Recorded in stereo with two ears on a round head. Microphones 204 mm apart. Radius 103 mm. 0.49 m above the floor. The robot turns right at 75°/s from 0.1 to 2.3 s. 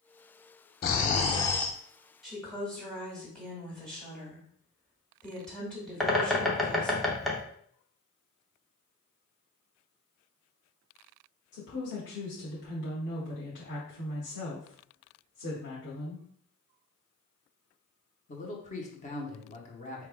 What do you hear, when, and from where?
0.8 s snoring: 110° left, 0.6 m; by 1.7 s straight behind, 0.6 m
2.2 s a woman speaking: centre (ahead or behind), 1.5 m; by 7.0 s 5° left (ahead or behind), 1.5 m
6.0 s a bird: centre (ahead or behind), 0.6 m
11.5 s a woman speaking: 55° left (ahead or behind), 1.3 m
18.3 s a man speaking: 35° left (ahead or behind), 0.9 m